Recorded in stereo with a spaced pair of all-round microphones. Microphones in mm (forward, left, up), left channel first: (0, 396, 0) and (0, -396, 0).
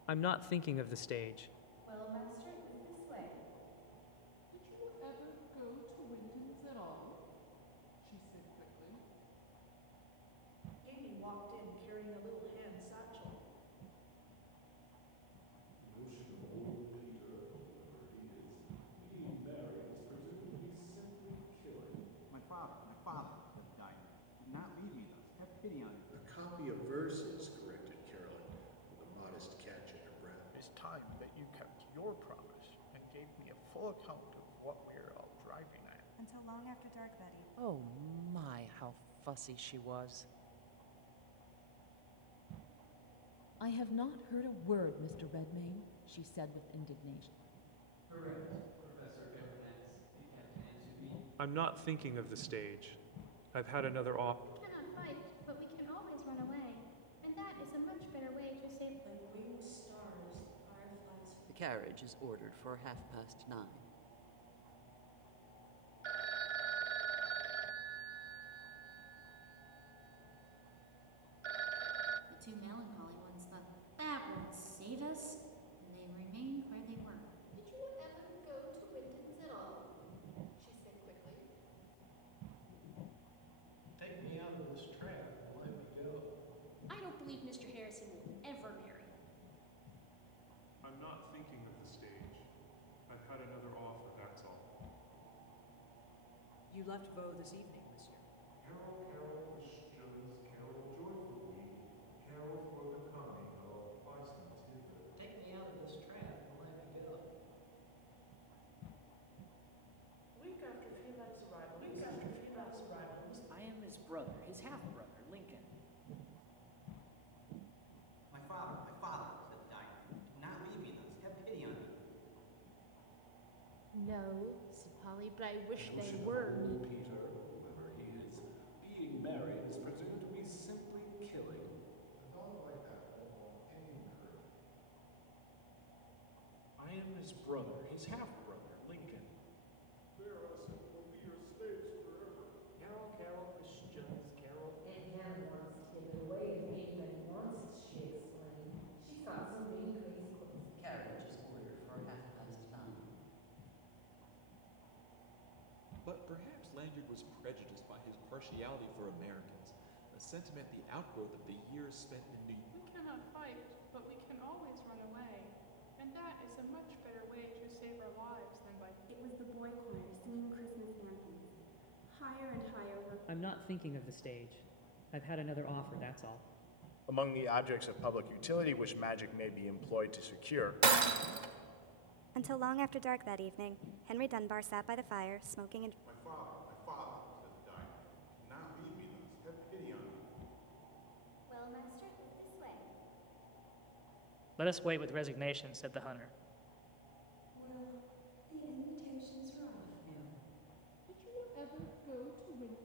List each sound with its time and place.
0.1 s a man speaking: 65° left (ahead or behind), 0.6 m
1.8 s a woman speaking: 40° right (ahead or behind), 7.5 m
4.5 s a woman speaking: 35° left (ahead or behind), 2 m
10.8 s a woman speaking: 90° right, 5 m
15.8 s a man speaking: 70° right (ahead or behind), 4 m
22.3 s a man speaking: 25° left (ahead or behind), 1.2 m
26.1 s a man speaking: 15° right (ahead or behind), 4 m
30.5 s a man speaking: 45° left (ahead or behind), 1.1 m
36.2 s a woman speaking: 30° left (ahead or behind), 1.3 m
37.6 s a woman speaking: 50° right (ahead or behind), 0.6 m
43.6 s a woman speaking: 35° left (ahead or behind), 0.5 m
48.1 s a man speaking: 20° right (ahead or behind), 7 m
51.4 s a man speaking: 75° right (ahead or behind), 1.1 m
54.4 s a woman speaking: 40° left (ahead or behind), 2 m
59.0 s a woman speaking: 15° right (ahead or behind), 7 m
61.5 s a woman speaking: 65° right (ahead or behind), 0.9 m
66.0 s a phone ringing: 40° right (ahead or behind), 0.6 m
72.3 s a woman speaking: 20° right (ahead or behind), 3 m
77.6 s a woman speaking: 50° left (ahead or behind), 7 m
84.0 s a man speaking: 30° left (ahead or behind), 5 m
86.9 s a woman speaking: centre (ahead or behind), 3.5 m
90.8 s a man speaking: 25° left (ahead or behind), 3.5 m
96.7 s a woman speaking: 85° left, 1.6 m
98.6 s a man speaking: 65° right (ahead or behind), 8.5 m
105.2 s a man speaking: 20° right (ahead or behind), 5 m
110.3 s a woman speaking: centre (ahead or behind), 6 m
111.7 s a woman speaking: 35° right (ahead or behind), 6 m
113.5 s a man speaking: 5° right (ahead or behind), 2.5 m
118.3 s a man speaking: 30° right (ahead or behind), 4.5 m
123.9 s a woman speaking: 60° right (ahead or behind), 1.0 m
125.8 s a man speaking: 35° left (ahead or behind), 4 m
132.2 s a man speaking: 30° right (ahead or behind), 9 m
136.8 s a man speaking: 50° left (ahead or behind), 1.9 m
140.2 s a man speaking: 65° right (ahead or behind), 5 m
142.8 s a man speaking: 80° right, 4.5 m
144.8 s a woman speaking: 50° right (ahead or behind), 5 m
150.7 s a woman speaking: 45° left (ahead or behind), 7 m
156.1 s a man speaking: 70° right (ahead or behind), 1.3 m
162.7 s a woman speaking: 75° right (ahead or behind), 3 m
169.1 s a woman speaking: 15° right (ahead or behind), 3 m
173.3 s a man speaking: 10° left (ahead or behind), 0.5 m
177.1 s a man speaking: 50° left (ahead or behind), 0.8 m
180.8 s breaking glass: 65° right (ahead or behind), 1.7 m
182.3 s a woman speaking: 70° right (ahead or behind), 0.6 m
186.0 s a man speaking: 70° right (ahead or behind), 5 m
191.5 s a woman speaking: 35° right (ahead or behind), 4.5 m
194.6 s a man speaking: centre (ahead or behind), 0.6 m
197.6 s a woman speaking: 20° left (ahead or behind), 6.5 m
201.1 s a woman speaking: 10° left (ahead or behind), 1.8 m